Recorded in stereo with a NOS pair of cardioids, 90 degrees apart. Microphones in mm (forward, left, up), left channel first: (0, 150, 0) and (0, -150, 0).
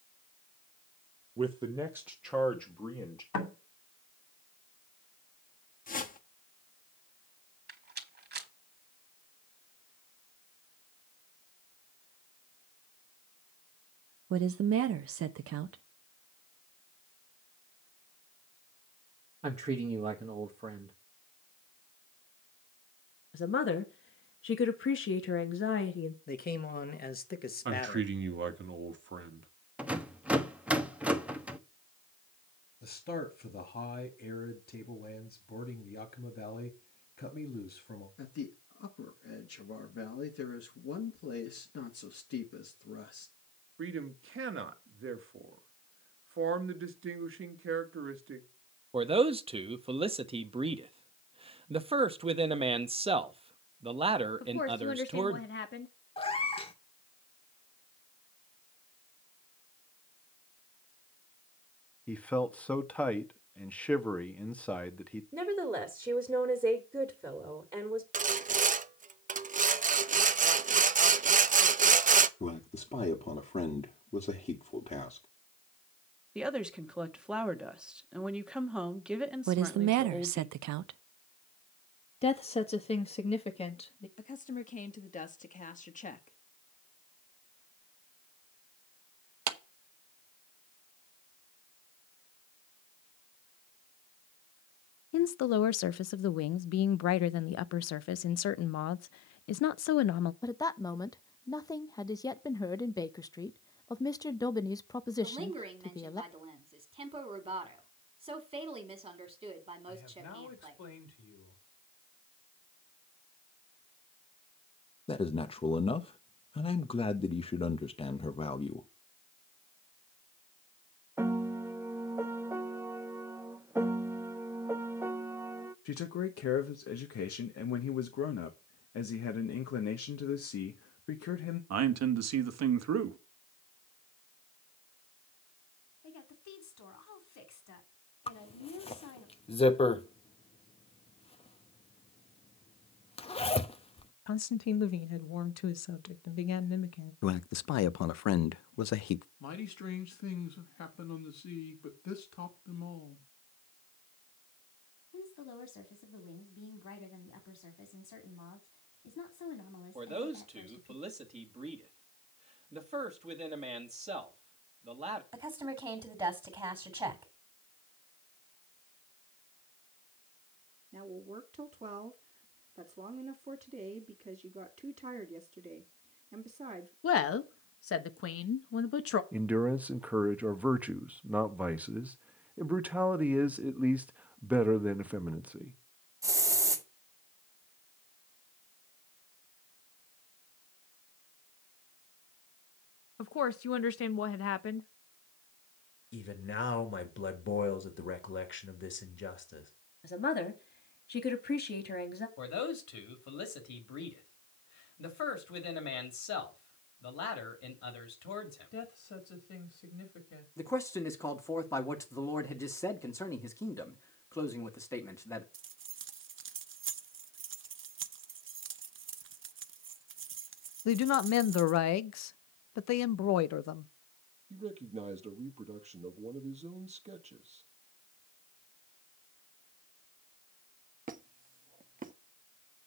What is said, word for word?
With the next charge brilliant. What is the matter? Said the Count. I'm treating you like an old friend. As a mother, she could appreciate her anxiety. They came on as thick as spatter. I'm treating you like an old friend. The start for the high, arid tablelands bordering the Yakima Valley cut me loose from a... At the upper edge of our valley, there is one place not so steep as Thrust. Freedom cannot, therefore, form the distinguishing characteristic. For those two, felicity breedeth. The first within a man's self, the latter in others toward... Of course, you understand what had happened. He felt so tight and shivery inside that he... Nevertheless, she was known as a good fellow, and was... To act the spy upon a friend was a hateful task. The others can collect flower dust, and when you come home, give it in smartly. What is the matter? Old... said the Count. Death sets a thing significant. A customer came to the dust to cash a check. Hence the lower surface of the wings, being brighter than the upper surface in certain moths, is not so anomalous. But at that moment, nothing had as yet been heard in Baker Street of Mister Daubeny's proposition the lingering to mentioned by Dolens is tempo rubato, so fatally misunderstood by most Chopin players. I have now explained to you. That is natural enough, and I am glad that you should understand her value. She took great care of his education, and when he was grown up, as he had an inclination to the sea, procured him... I intend to see the thing through. They got the feed store all fixed up, and a new sign of... Zipper. Constantine Levine had warmed to his subject and began mimicking. To act the spy upon a friend was a hate. Mighty strange things happen on the sea, but this topped them all. Hence the lower surface of the wings, being brighter than the upper surface in certain moths, is not so anomalous. For those two, felicity breedeth. The first within a man's self, the latter... A customer came to the dust to cash a check. Now we'll work till twelve. That's long enough for today, because you got too tired yesterday. And besides... Well, said the Queen, when the butcher... Endurance and courage are virtues, not vices, and brutality is, at least, better than effeminacy. Of course, you understand what had happened. Even now, my blood boils at the recollection of this injustice. As a mother, she could appreciate her anxiety. For those two, felicity breedeth. The first within a man's self, the latter in others towards him. Death sets a thing significant. The question is called forth by what the Lord had just said concerning his kingdom, closing with the statement that... They do not mend their rags, but they embroider them. He recognized a reproduction of one of his own sketches.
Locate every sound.
1.4 s a man speaking: 20° right, 1.1 m; by 3.2 s 10° left, 1.7 m
3.3 s knocking: 65° left, 2.5 m
5.9 s a whoosh: 25° left, 1.6 m
7.7 s a rattle: 35° right, 2.0 m
14.3 s a woman speaking: 50° right, 0.7 m
19.4 s a man speaking: 25° right, 1.3 m
23.3 s a woman speaking: 40° left, 1.3 m
26.3 s a man speaking: 30° left, 1.4 m
27.6 s a man speaking: 40° right, 1.4 m
29.8 s a rattle: 5° right, 1.0 m
32.8 s a man speaking: 35° left, 2 m
38.2 s a man speaking: 50° left, 1.6 m
43.8 s a man speaking: 45° right, 1.4 m
48.9 s a man speaking: 20° right, 1.0 m
54.4 s a woman speaking: 35° left, 1.7 m
56.2 s a cat meowing: 20° left, 1.4 m
62.1 s a man speaking: 5° left, 1.2 m
65.3 s a woman speaking: 10° right, 2 m
68.1 s sawing: 25° right, 0.6 m
72.4 s a man speaking: 20° left, 1.7 m
76.3 s a woman speaking: 5° right, 1.4 m
79.5 s a woman speaking: 70° right, 0.6 m
82.2 s a woman speaking: 20° left, 1.5 m
84.2 s a woman speaking: 25° left, 1.5 m
89.5 s a clap: 65° right, 1.1 m
95.1 s a woman speaking: 60° left, 0.5 m
100.4 s a woman speaking: 10° left, 0.7 m
105.2 s a woman speaking: 20° right, 2.5 m
109.9 s a man speaking: 70° left, 2.5 m
115.1 s a man speaking: 20° left, 0.8 m
121.2 s a piano: 10° right, 0.7 m
125.8 s a man speaking: 55° left, 1.0 m
131.7 s a man speaking: 65° right, 1.2 m
136.0 s a woman speaking: 65° left, 2.5 m
138.3 s a zipper: 20° left, 0.9 m
144.3 s a woman speaking: 60° left, 0.8 m
147.2 s a man speaking: 65° left, 0.5 m
149.4 s a man speaking: 65° left, 1.9 m
155.1 s a woman speaking: 70° left, 3 m
159.9 s a man speaking: 20° right, 2 m
165.3 s a woman speaking: 15° right, 2.5 m
170.9 s a woman speaking: 25° right, 2.5 m
177.0 s a woman speaking: 50° left, 1.1 m
179.3 s a man speaking: 5° right, 1.0 m
186.2 s a hiss: 10° right, 1.4 m
193.2 s a woman speaking: 50° left, 0.8 m
196.1 s a man speaking: 40° left, 2 m
200.0 s a woman speaking: 35° left, 2 m
202.4 s a man speaking: 70° left, 2.5 m
208.7 s a woman speaking: 55° left, 2.5 m
210.6 s a man speaking: 10° left, 1.8 m
215.5 s keys jangling: 45° right, 0.8 m
220.8 s a man speaking: 60° left, 0.6 m
224.5 s a man speaking: 20° right, 1.4 m
231.1 s a squeak: 30° right, 0.9 m